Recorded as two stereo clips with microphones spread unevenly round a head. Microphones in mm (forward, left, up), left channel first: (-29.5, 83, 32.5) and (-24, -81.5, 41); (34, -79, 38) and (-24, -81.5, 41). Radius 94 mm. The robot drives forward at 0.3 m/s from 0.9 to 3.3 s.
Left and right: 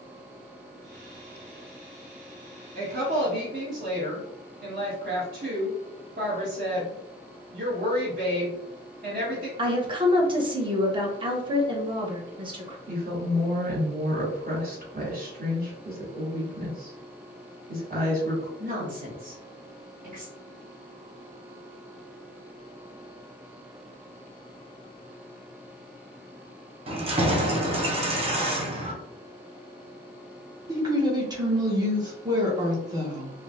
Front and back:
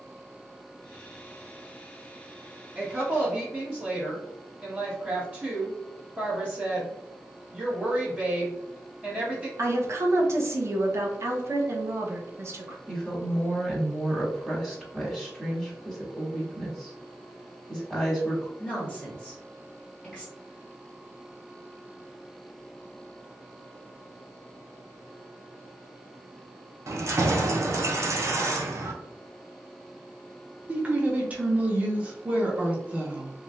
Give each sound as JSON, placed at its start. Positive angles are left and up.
{"t": 2.8, "sound": "a woman speaking", "azimuth_deg": -105, "distance_m": 1.2}
{"t": 9.6, "sound": "a woman speaking", "azimuth_deg": -145, "distance_m": 0.9}
{"t": 12.9, "sound": "a woman speaking", "azimuth_deg": -85, "distance_m": 1.5}
{"t": 18.6, "sound": "a woman speaking", "azimuth_deg": -70, "distance_m": 1.2}
{"t": 26.9, "sound": "keys jangling", "azimuth_deg": -145, "distance_m": 0.7}
{"t": 30.7, "sound": "a woman speaking", "azimuth_deg": -135, "distance_m": 1.0}